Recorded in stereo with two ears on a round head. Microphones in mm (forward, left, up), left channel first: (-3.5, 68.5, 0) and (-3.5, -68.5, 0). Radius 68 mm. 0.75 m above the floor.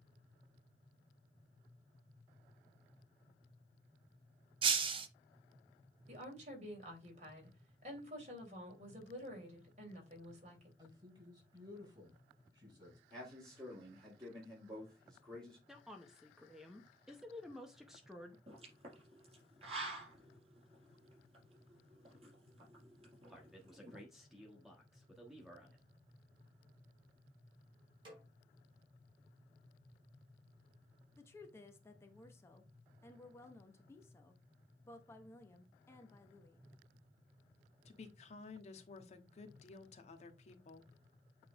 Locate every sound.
4.6 s breaking glass: 35° right (ahead or behind), 0.8 m
6.1 s a woman speaking: 45° right (ahead or behind), 3 m
10.8 s a man speaking: 25° right (ahead or behind), 5 m
13.1 s a man speaking: 25° right (ahead or behind), 3 m
15.7 s a woman speaking: 5° right (ahead or behind), 0.8 m
18.5 s a pop: 40° right (ahead or behind), 4.5 m
23.3 s a man speaking: 5° right (ahead or behind), 1.4 m
28.1 s a snare drum: 30° right (ahead or behind), 4.5 m
31.2 s a woman speaking: 15° left (ahead or behind), 1.0 m
37.9 s a woman speaking: 45° left (ahead or behind), 1.2 m